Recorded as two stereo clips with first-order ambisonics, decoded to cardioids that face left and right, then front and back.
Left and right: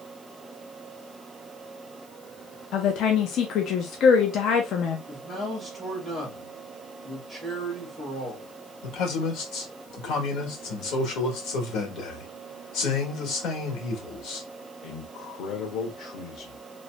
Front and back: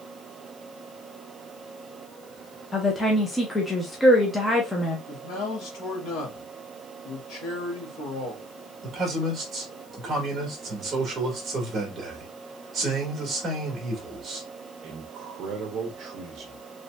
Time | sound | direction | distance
2.7 | a woman speaking | 80° left | 0.6 m
5.1 | a man speaking | 5° left | 2 m
8.8 | a man speaking | 110° left | 1.6 m
14.8 | a man speaking | 120° left | 1.0 m